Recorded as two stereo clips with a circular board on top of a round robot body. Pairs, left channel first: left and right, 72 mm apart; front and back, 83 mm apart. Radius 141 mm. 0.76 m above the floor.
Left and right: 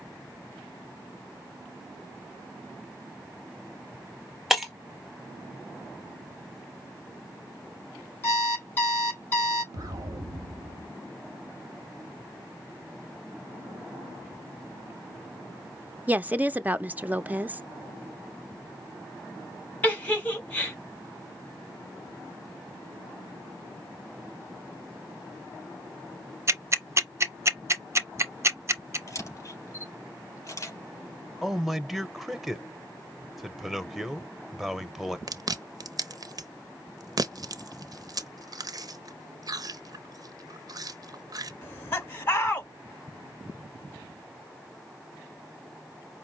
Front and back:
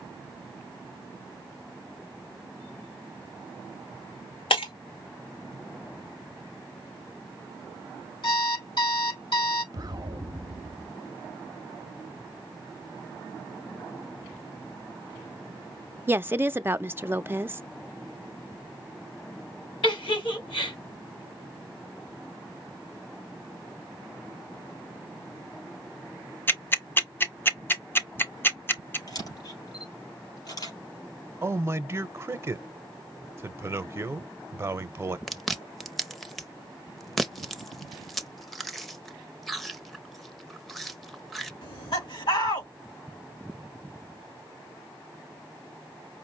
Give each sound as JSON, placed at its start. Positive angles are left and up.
{"t": 4.5, "sound": "breaking glass", "azimuth_deg": -5, "distance_m": 1.8}
{"t": 8.2, "sound": "an alarm clock", "azimuth_deg": 30, "distance_m": 4.5}
{"t": 9.7, "sound": "an explosion", "azimuth_deg": -135, "distance_m": 0.5}
{"t": 16.1, "sound": "a woman speaking", "azimuth_deg": -140, "distance_m": 0.6}
{"t": 19.8, "sound": "a giggle", "azimuth_deg": 20, "distance_m": 2.5}
{"t": 26.5, "sound": "ticking", "azimuth_deg": -55, "distance_m": 1.0}
{"t": 29.1, "sound": "a camera shutter", "azimuth_deg": 40, "distance_m": 3.0}
{"t": 31.4, "sound": "a man speaking", "azimuth_deg": 180, "distance_m": 0.9}
{"t": 35.3, "sound": "chewing", "azimuth_deg": -90, "distance_m": 0.8}
{"t": 41.6, "sound": "laughter", "azimuth_deg": 30, "distance_m": 4.0}